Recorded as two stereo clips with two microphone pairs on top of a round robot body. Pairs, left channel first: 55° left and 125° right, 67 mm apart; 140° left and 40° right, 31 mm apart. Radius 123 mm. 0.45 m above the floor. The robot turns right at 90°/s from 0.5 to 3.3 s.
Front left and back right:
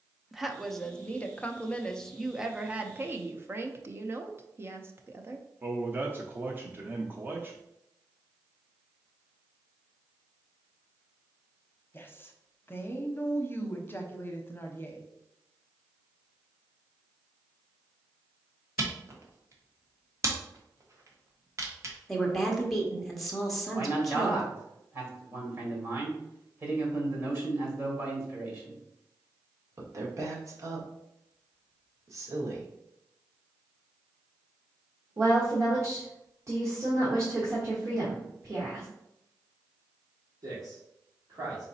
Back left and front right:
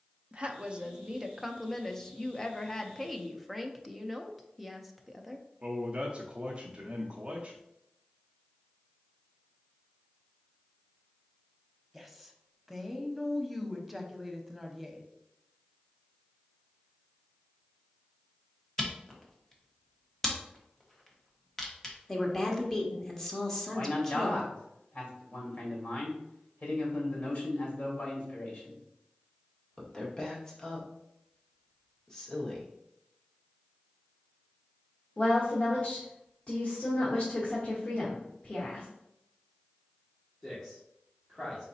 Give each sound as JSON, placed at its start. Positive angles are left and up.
{"t": 0.3, "sound": "a woman speaking", "azimuth_deg": -25, "distance_m": 0.8}
{"t": 5.6, "sound": "a man speaking", "azimuth_deg": -75, "distance_m": 0.8}
{"t": 11.9, "sound": "a woman speaking", "azimuth_deg": 60, "distance_m": 1.0}
{"t": 18.8, "sound": "a camera shutter", "azimuth_deg": -150, "distance_m": 1.4}
{"t": 22.1, "sound": "a woman speaking", "azimuth_deg": 120, "distance_m": 1.4}
{"t": 23.7, "sound": "a man speaking", "azimuth_deg": 180, "distance_m": 2.0}
{"t": 29.8, "sound": "a woman speaking", "azimuth_deg": -155, "distance_m": 1.7}
{"t": 35.2, "sound": "a woman speaking", "azimuth_deg": -170, "distance_m": 1.3}
{"t": 40.4, "sound": "a man speaking", "azimuth_deg": -135, "distance_m": 1.9}